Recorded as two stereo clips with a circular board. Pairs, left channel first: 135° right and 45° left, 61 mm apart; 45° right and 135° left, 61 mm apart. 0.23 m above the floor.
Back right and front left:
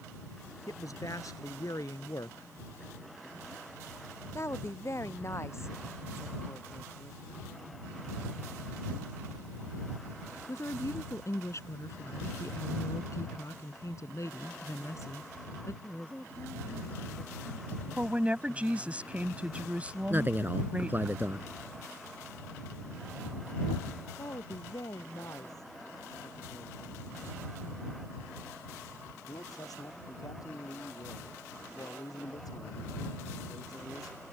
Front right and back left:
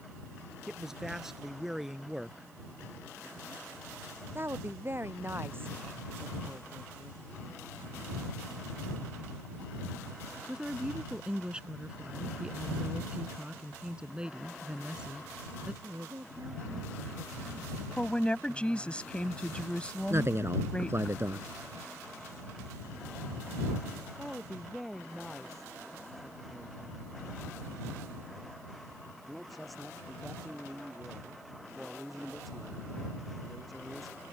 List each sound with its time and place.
0.7 s a man speaking: 145° right
4.3 s a woman speaking: 175° right
10.5 s a woman speaking: 155° right
15.8 s a woman speaking: 165° left
18.0 s a woman speaking: 5° left
20.1 s a man speaking: 100° left
24.2 s a woman speaking: 135° right
29.3 s a man speaking: 135° right